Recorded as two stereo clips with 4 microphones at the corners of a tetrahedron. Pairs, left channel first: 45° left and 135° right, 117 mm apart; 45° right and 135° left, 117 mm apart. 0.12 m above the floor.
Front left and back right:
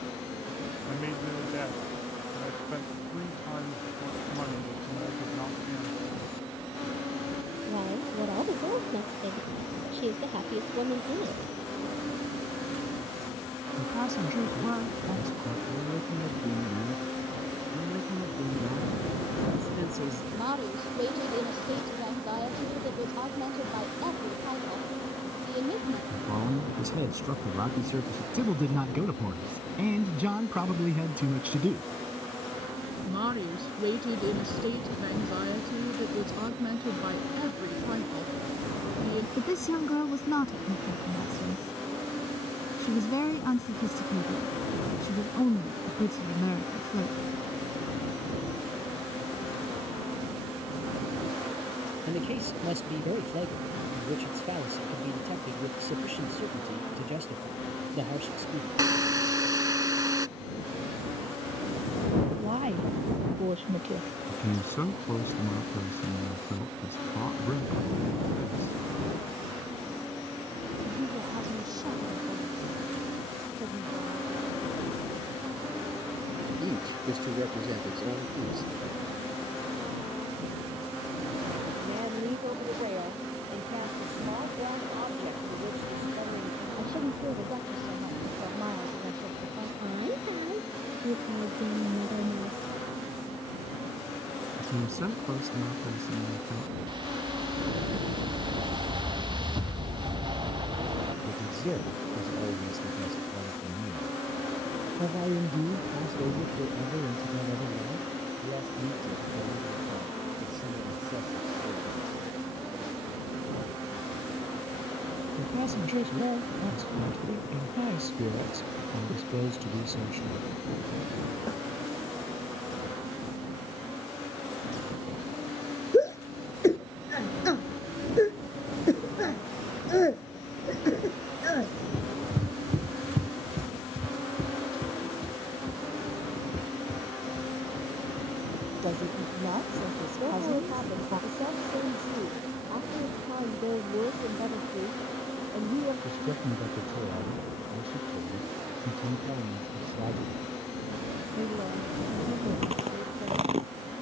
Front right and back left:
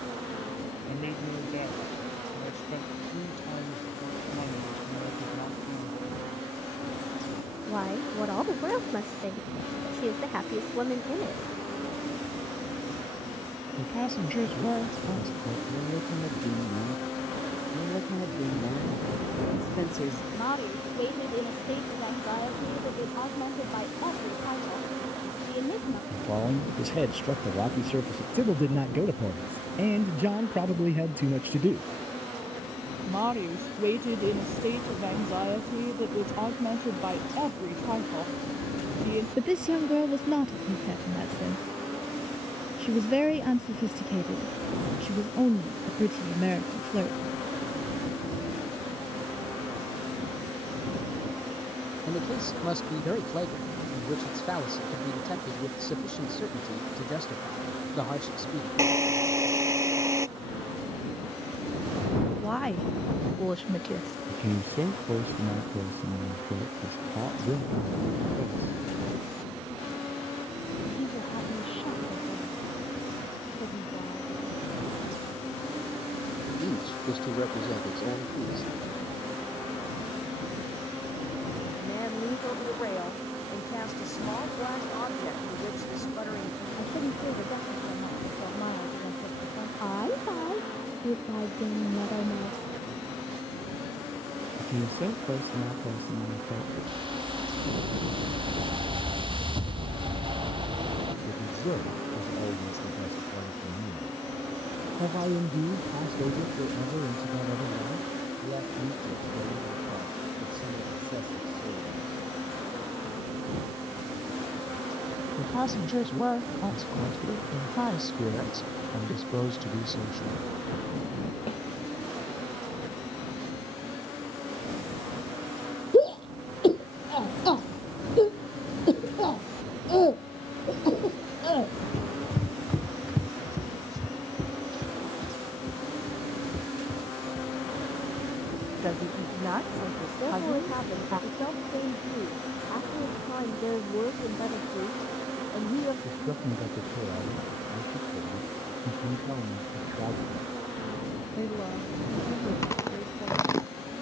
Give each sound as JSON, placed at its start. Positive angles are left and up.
{"t": 0.9, "sound": "a man speaking", "azimuth_deg": -30}
{"t": 7.7, "sound": "a woman speaking", "azimuth_deg": -140}
{"t": 13.8, "sound": "a woman speaking", "azimuth_deg": -115}
{"t": 15.7, "sound": "a woman speaking", "azimuth_deg": -40}
{"t": 17.7, "sound": "a woman speaking", "azimuth_deg": -90}
{"t": 20.3, "sound": "a woman speaking", "azimuth_deg": -90}
{"t": 26.1, "sound": "a man speaking", "azimuth_deg": -140}
{"t": 28.3, "sound": "a man speaking", "azimuth_deg": 175}
{"t": 33.1, "sound": "a woman speaking", "azimuth_deg": -165}
{"t": 39.4, "sound": "a woman speaking", "azimuth_deg": 60}
{"t": 52.1, "sound": "a man speaking", "azimuth_deg": -125}
{"t": 58.8, "sound": "a drill", "azimuth_deg": -175}
{"t": 62.4, "sound": "a woman speaking", "azimuth_deg": -135}
{"t": 64.3, "sound": "a man speaking", "azimuth_deg": 85}
{"t": 70.8, "sound": "a woman speaking", "azimuth_deg": -80}
{"t": 76.6, "sound": "a man speaking", "azimuth_deg": -85}
{"t": 81.8, "sound": "a woman speaking", "azimuth_deg": -110}
{"t": 86.8, "sound": "a woman speaking", "azimuth_deg": -80}
{"t": 89.8, "sound": "a woman speaking", "azimuth_deg": -110}
{"t": 94.6, "sound": "a man speaking", "azimuth_deg": -170}
{"t": 96.9, "sound": "a whoosh", "azimuth_deg": 180}
{"t": 101.2, "sound": "a man speaking", "azimuth_deg": -45}
{"t": 105.0, "sound": "a man speaking", "azimuth_deg": 170}
{"t": 108.4, "sound": "a man speaking", "azimuth_deg": 175}
{"t": 115.4, "sound": "a woman speaking", "azimuth_deg": -130}
{"t": 121.5, "sound": "a snare drum", "azimuth_deg": -15}
{"t": 125.9, "sound": "a shout", "azimuth_deg": -10}
{"t": 131.9, "sound": "running footsteps", "azimuth_deg": -55}
{"t": 138.8, "sound": "a woman speaking", "azimuth_deg": -160}
{"t": 140.2, "sound": "a woman speaking", "azimuth_deg": -100}
{"t": 146.0, "sound": "a man speaking", "azimuth_deg": -165}
{"t": 151.3, "sound": "a woman speaking", "azimuth_deg": -110}
{"t": 152.6, "sound": "chewing", "azimuth_deg": -110}